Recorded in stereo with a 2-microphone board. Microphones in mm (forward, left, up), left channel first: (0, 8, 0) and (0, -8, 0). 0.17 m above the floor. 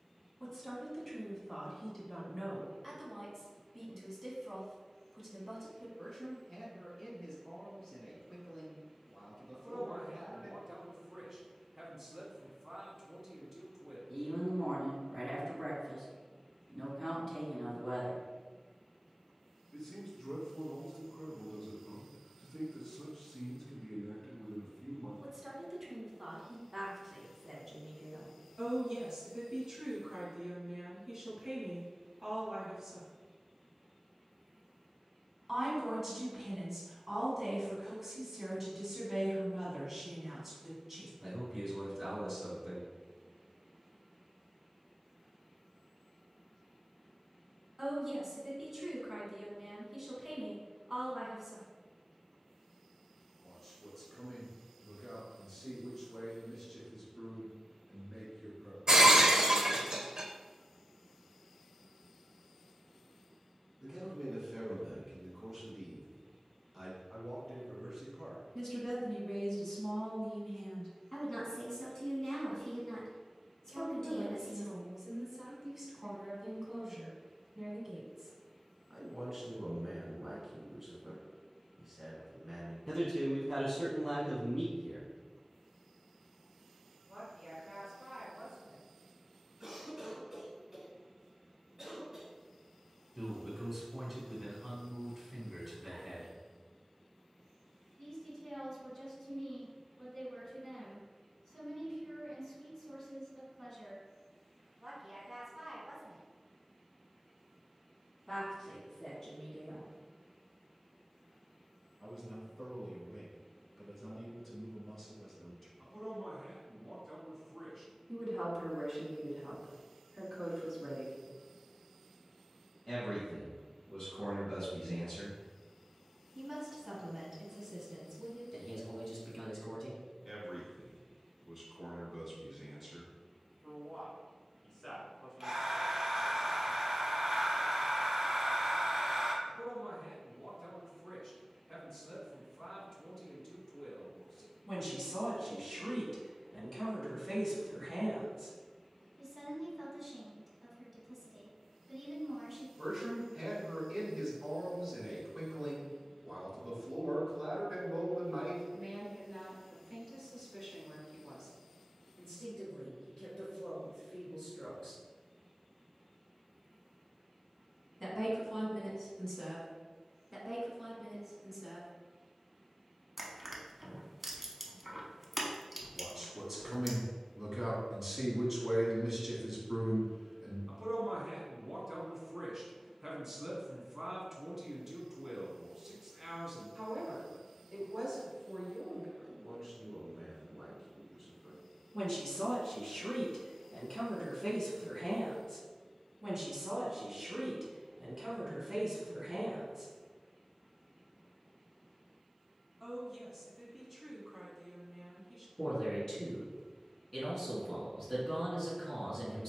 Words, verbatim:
What started the train of thought he did not know. Add the whites, beaten to a stiff froth, put in the butter. Put Bertram had her in his arms in a twinkling, while to the floor I had walked out with the fridge, having slept from five twenty until twelve. Even in the morning, right after breakfast, no count taken of the weather. It seems dreadful and almost incredible, does it not, to think that such scenes can be enacted within a few months. What started the train of thought he backed it, said Jimmy Dale. Oh yes, if it be true, cried the young man, he shall pay me all I have suffered. I'm going to do penance all day for coaxing Sarah to disobey her mother, she announced to the chief. I hope he has left Alice something. Oh yes, if it be true, cried the young man, he shall pay me all I have suffered. Watch what's coming, look out and see which way the mischief is brewed, and make your purpose. The Count made a farewell in the course of the evening. I, I walked in from Mercy Park. Mister Bethany raised a small, lean hand. I would not say so to you now if he had not spoken to you as he was in the southeast corner of the enclosure, near the gates. I once knew a man like you, Lucifer, he said with a man. Hitherto, we've had a certain lack of meat here. What? Yeah, past five, wasn't it? Still, the ghost pointed with an unmoved finger to the head. These details were just to me what they were to them. So many pure and sweet sources of pleasure. Lucky I passed by, wasn't it? Foxy, said Jimmy Dale. I was not thoroughly awake, but as unable to move a muscle as though to. I put on my hat and walked out with the fridge. He would help her where she needed help. Her coach was ready. Everything, was Coroner Busby's answer. He must supplement its assistance with it. That he has only just begun his courting? Everything, was Coroner Busby's answer. For what? He sat. Put on my hat and walked out with the fridge, having slept from five twenty until twelve. When she saw it, she shrieked and covered her face with her hands. She suddenly felt ashamed of her duplicity, but even more she... Bertram had her in his arms in a twinkling, while to the floor clattered and rolled a knife. The man had not the faintest suspicion where he was. Instinctively, he kept afloat with feeble strokes. That bake for five minutes and serve. That bake for five minutes and serve. Watch what's coming. Look out and see which way the mischief is brewing. And I put on my hat and walked out refreshed, having slept from five twenty until twelve, or six hours. And however, it wasn't for you. Once knew a man like you, Lucifer. When she saw it, she shrieked and covered her face with her hands. When she saw it, she shrieked and covered her face with her hands. Oh yes, if it be true, cried the young man, he should... Or Larry too. It also follows that God is a cause in himself.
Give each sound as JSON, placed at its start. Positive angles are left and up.
{"t": 0.4, "sound": "a woman speaking", "side_deg": 15, "distance_m": 1.3}
{"t": 2.8, "sound": "a woman speaking", "side_deg": 5, "distance_m": 1.2}
{"t": 6.0, "sound": "a man speaking", "side_deg": 40, "distance_m": 2.0}
{"t": 9.5, "sound": "a man speaking", "side_deg": 0, "distance_m": 1.0}
{"t": 14.1, "sound": "a man speaking", "side_deg": 20, "distance_m": 1.9}
{"t": 19.7, "sound": "a man speaking", "side_deg": 30, "distance_m": 1.4}
{"t": 25.2, "sound": "a woman speaking", "side_deg": -5, "distance_m": 1.1}
{"t": 26.7, "sound": "a woman speaking", "side_deg": 0, "distance_m": 1.1}
{"t": 28.6, "sound": "a woman speaking", "side_deg": -30, "distance_m": 1.4}
{"t": 35.5, "sound": "a woman speaking", "side_deg": -15, "distance_m": 1.5}
{"t": 41.2, "sound": "a man speaking", "side_deg": 20, "distance_m": 1.6}
{"t": 47.8, "sound": "a woman speaking", "side_deg": -15, "distance_m": 1.2}
{"t": 53.4, "sound": "a man speaking", "side_deg": 15, "distance_m": 1.6}
{"t": 58.9, "sound": "breaking glass", "side_deg": -40, "distance_m": 0.7}
{"t": 63.8, "sound": "a man speaking", "side_deg": -10, "distance_m": 1.8}
{"t": 67.1, "sound": "a man speaking", "side_deg": 5, "distance_m": 1.0}
{"t": 68.5, "sound": "a woman speaking", "side_deg": 30, "distance_m": 1.3}
{"t": 71.1, "sound": "a woman speaking", "side_deg": 35, "distance_m": 1.2}
{"t": 73.7, "sound": "a woman speaking", "side_deg": -15, "distance_m": 1.2}
{"t": 78.9, "sound": "a man speaking", "side_deg": -20, "distance_m": 1.2}
{"t": 82.9, "sound": "a man speaking", "side_deg": 25, "distance_m": 1.0}
{"t": 87.1, "sound": "a woman speaking", "side_deg": 15, "distance_m": 1.8}
{"t": 89.6, "sound": "a cough", "side_deg": -20, "distance_m": 1.8}
{"t": 93.2, "sound": "a man speaking", "side_deg": -5, "distance_m": 1.5}
{"t": 98.0, "sound": "a woman speaking", "side_deg": 35, "distance_m": 1.7}
{"t": 104.8, "sound": "a woman speaking", "side_deg": -25, "distance_m": 1.6}
{"t": 108.3, "sound": "a woman speaking", "side_deg": 30, "distance_m": 1.5}
{"t": 112.0, "sound": "a man speaking", "side_deg": 15, "distance_m": 1.8}
{"t": 115.8, "sound": "a man speaking", "side_deg": 15, "distance_m": 1.7}
{"t": 118.1, "sound": "a woman speaking", "side_deg": 10, "distance_m": 1.8}
{"t": 122.9, "sound": "a man speaking", "side_deg": 45, "distance_m": 1.6}
{"t": 126.3, "sound": "a woman speaking", "side_deg": -15, "distance_m": 1.4}
{"t": 128.5, "sound": "a man speaking", "side_deg": 25, "distance_m": 1.4}
{"t": 130.2, "sound": "a man speaking", "side_deg": 5, "distance_m": 1.6}
{"t": 133.6, "sound": "a man speaking", "side_deg": 30, "distance_m": 1.6}
{"t": 135.4, "sound": "breathing", "side_deg": -20, "distance_m": 0.8}
{"t": 139.4, "sound": "a man speaking", "side_deg": 35, "distance_m": 1.5}
{"t": 144.7, "sound": "a woman speaking", "side_deg": 25, "distance_m": 1.6}
{"t": 149.2, "sound": "a woman speaking", "side_deg": 5, "distance_m": 1.3}
{"t": 152.8, "sound": "a man speaking", "side_deg": 10, "distance_m": 1.8}
{"t": 158.7, "sound": "a woman speaking", "side_deg": 25, "distance_m": 2.0}
{"t": 162.2, "sound": "a woman speaking", "side_deg": 45, "distance_m": 1.9}
{"t": 168.0, "sound": "a woman speaking", "side_deg": 25, "distance_m": 1.5}
{"t": 170.3, "sound": "a woman speaking", "side_deg": 0, "distance_m": 1.3}
{"t": 173.2, "sound": "crushing", "side_deg": -5, "distance_m": 0.7}
{"t": 176.0, "sound": "a man speaking", "side_deg": -5, "distance_m": 1.1}
{"t": 180.7, "sound": "a man speaking", "side_deg": -15, "distance_m": 1.7}
{"t": 186.8, "sound": "a woman speaking", "side_deg": -20, "distance_m": 1.6}
{"t": 189.2, "sound": "a man speaking", "side_deg": 25, "distance_m": 1.8}
{"t": 191.9, "sound": "a woman speaking", "side_deg": 45, "distance_m": 1.6}
{"t": 196.2, "sound": "a woman speaking", "side_deg": -25, "distance_m": 1.5}
{"t": 202.8, "sound": "a woman speaking", "side_deg": 5, "distance_m": 1.2}
{"t": 205.6, "sound": "a man speaking", "side_deg": 35, "distance_m": 2.0}